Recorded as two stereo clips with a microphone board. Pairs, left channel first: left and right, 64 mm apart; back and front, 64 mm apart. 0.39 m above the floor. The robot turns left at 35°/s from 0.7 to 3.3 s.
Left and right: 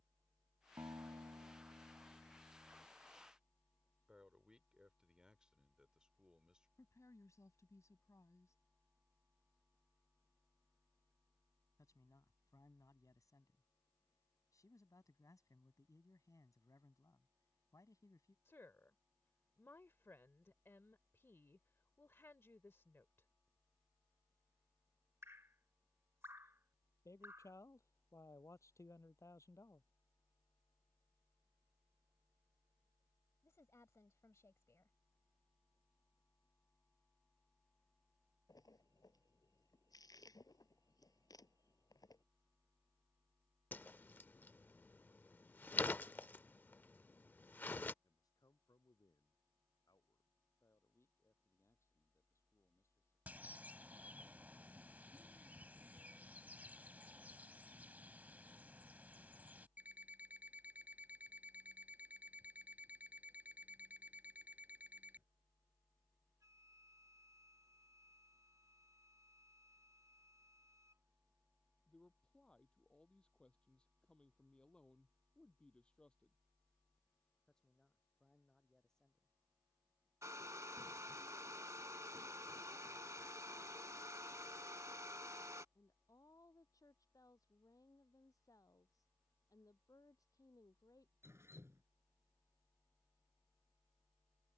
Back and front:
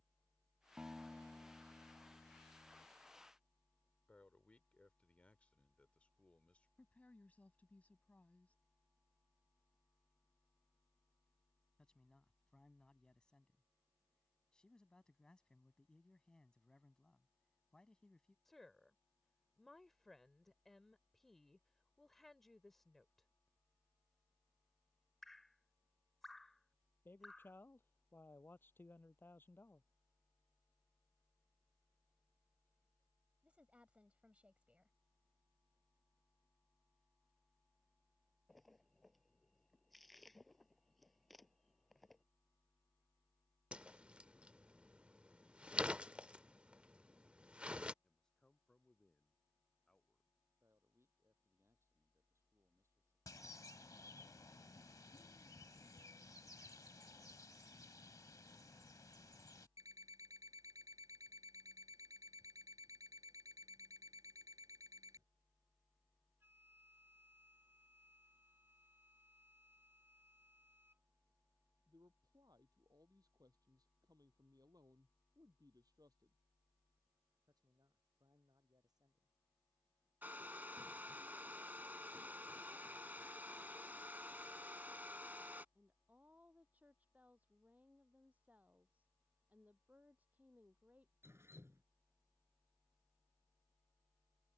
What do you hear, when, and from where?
0.8 s a guitar: 70° right; by 2.9 s 145° right
4.1 s a man speaking: 145° right
6.8 s a woman speaking: 115° left
11.8 s a man speaking: 105° left
18.4 s a woman speaking: 100° left
25.2 s dripping: 95° right
27.1 s a man speaking: 125° left
33.4 s a woman speaking: 70° left
38.5 s a splash: 95° left
43.7 s a whoosh: 60° left
48.0 s a man speaking: 100° left
50.6 s a man speaking: 50° left
53.3 s a bird: 155° right
59.8 s an alarm clock: 25° right
66.4 s a flute: 55° right
71.9 s a man speaking: 15° left
77.5 s a man speaking: 10° left
80.2 s a hair dryer: 60° right
85.8 s a woman speaking: 70° left
91.2 s dripping: 45° right